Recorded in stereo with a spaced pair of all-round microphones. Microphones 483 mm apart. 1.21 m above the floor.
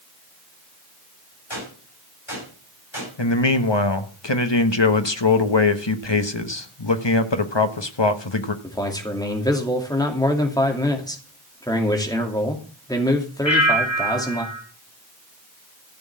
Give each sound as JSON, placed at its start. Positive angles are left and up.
{"t": 1.5, "sound": "a gunshot", "side_deg": 65, "distance_m": 7.0}
{"t": 3.2, "sound": "a man speaking", "side_deg": 60, "distance_m": 1.3}
{"t": 8.6, "sound": "a man speaking", "side_deg": 10, "distance_m": 2.5}
{"t": 13.4, "sound": "a bell", "side_deg": 70, "distance_m": 6.0}